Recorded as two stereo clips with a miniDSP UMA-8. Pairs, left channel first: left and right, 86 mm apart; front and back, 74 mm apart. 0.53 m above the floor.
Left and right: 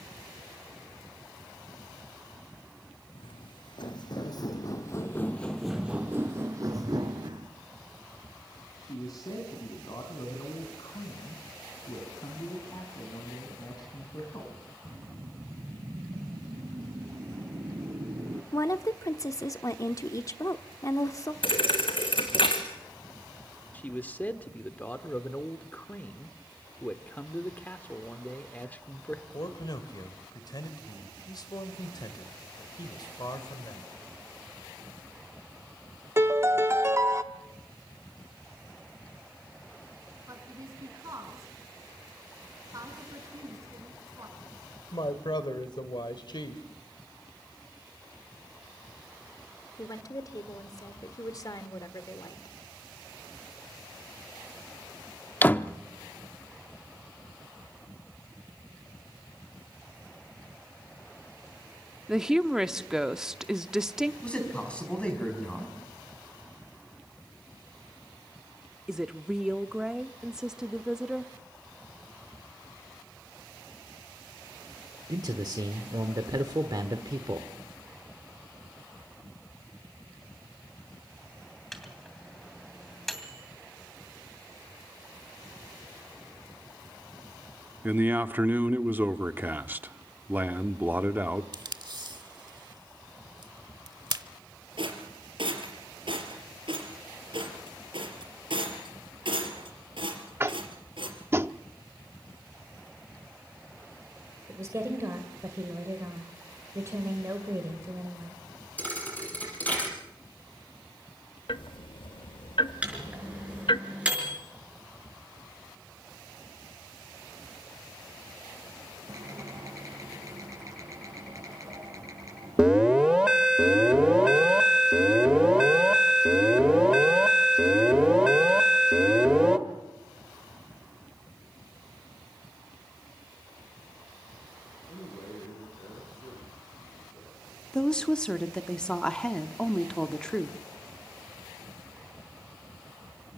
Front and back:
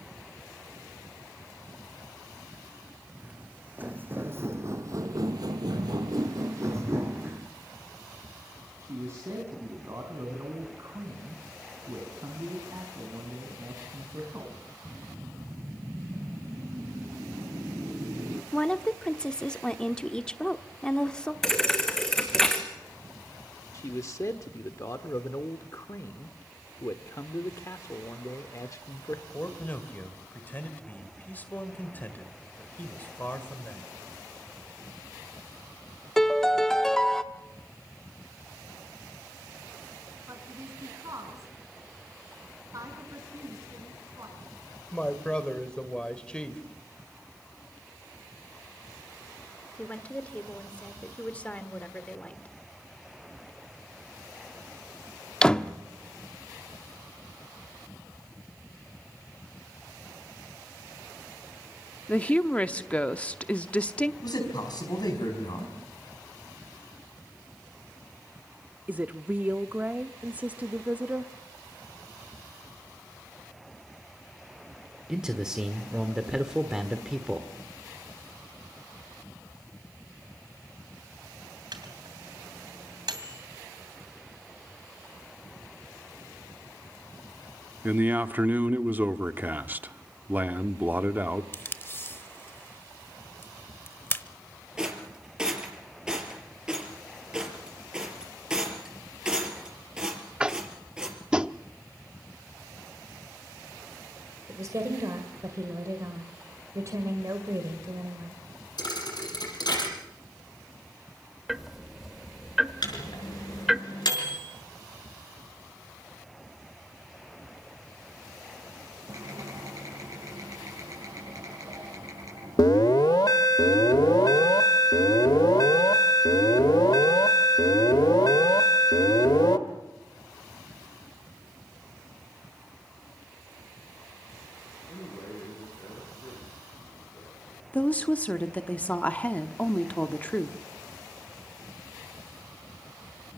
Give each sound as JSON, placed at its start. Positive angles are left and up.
{"t": 3.1, "sound": "footsteps", "azimuth_deg": 110, "distance_m": 2.5}
{"t": 8.8, "sound": "a man speaking", "azimuth_deg": 130, "distance_m": 3.5}
{"t": 14.8, "sound": "a whoosh", "azimuth_deg": -125, "distance_m": 1.8}
{"t": 18.5, "sound": "a woman speaking", "azimuth_deg": 75, "distance_m": 1.0}
{"t": 21.4, "sound": "a thud", "azimuth_deg": 85, "distance_m": 2.5}
{"t": 23.7, "sound": "a man speaking", "azimuth_deg": 25, "distance_m": 1.1}
{"t": 29.3, "sound": "a man speaking", "azimuth_deg": 65, "distance_m": 2.0}
{"t": 36.2, "sound": "a piano", "azimuth_deg": -80, "distance_m": 0.9}
{"t": 40.3, "sound": "a woman speaking", "azimuth_deg": -140, "distance_m": 5.5}
{"t": 44.9, "sound": "a woman speaking", "azimuth_deg": 75, "distance_m": 1.8}
{"t": 49.8, "sound": "a woman speaking", "azimuth_deg": 65, "distance_m": 1.6}
{"t": 55.4, "sound": "a door slam", "azimuth_deg": 65, "distance_m": 0.7}
{"t": 62.1, "sound": "a woman speaking", "azimuth_deg": -20, "distance_m": 0.7}
{"t": 64.2, "sound": "a man speaking", "azimuth_deg": 15, "distance_m": 5.0}
{"t": 68.9, "sound": "a woman speaking", "azimuth_deg": -160, "distance_m": 0.6}
{"t": 75.1, "sound": "a man speaking", "azimuth_deg": -100, "distance_m": 1.4}
{"t": 81.7, "sound": "a microwave", "azimuth_deg": 175, "distance_m": 2.5}
{"t": 87.8, "sound": "a man speaking", "azimuth_deg": -140, "distance_m": 1.0}
{"t": 91.5, "sound": "tape being pulled", "azimuth_deg": -60, "distance_m": 0.9}
{"t": 94.8, "sound": "a rattle", "azimuth_deg": -100, "distance_m": 3.5}
{"t": 100.4, "sound": "tapping", "azimuth_deg": -115, "distance_m": 0.5}
{"t": 104.5, "sound": "a woman speaking", "azimuth_deg": -140, "distance_m": 2.0}
{"t": 108.8, "sound": "a thud", "azimuth_deg": 20, "distance_m": 5.0}
{"t": 111.5, "sound": "ticking", "azimuth_deg": 95, "distance_m": 0.7}
{"t": 112.8, "sound": "a microwave", "azimuth_deg": -15, "distance_m": 5.0}
{"t": 119.1, "sound": "typing on a keyboard", "azimuth_deg": -140, "distance_m": 8.0}
{"t": 122.6, "sound": "an alarm", "azimuth_deg": -10, "distance_m": 1.2}
{"t": 134.9, "sound": "a man speaking", "azimuth_deg": 55, "distance_m": 8.0}
{"t": 137.7, "sound": "a woman speaking", "azimuth_deg": 30, "distance_m": 1.0}